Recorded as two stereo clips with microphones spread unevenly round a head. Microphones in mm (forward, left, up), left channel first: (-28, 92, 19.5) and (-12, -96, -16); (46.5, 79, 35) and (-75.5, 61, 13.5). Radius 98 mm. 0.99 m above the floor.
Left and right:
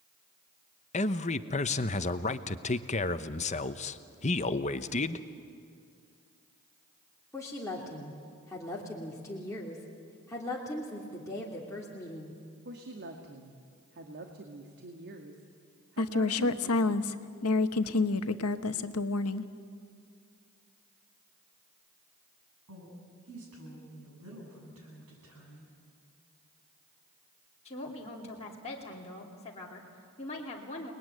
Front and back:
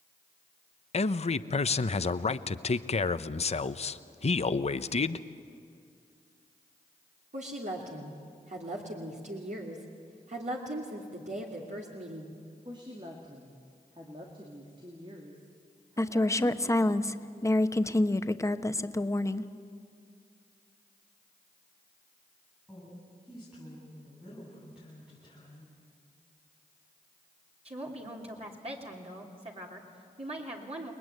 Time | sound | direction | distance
0.9 | a man speaking | 35° left | 0.9 m
7.3 | a woman speaking | 170° left | 3 m
12.7 | a woman speaking | 110° right | 2 m
16.0 | a woman speaking | 80° left | 1.2 m
22.7 | a woman speaking | 85° right | 10 m
27.6 | a woman speaking | 155° left | 3 m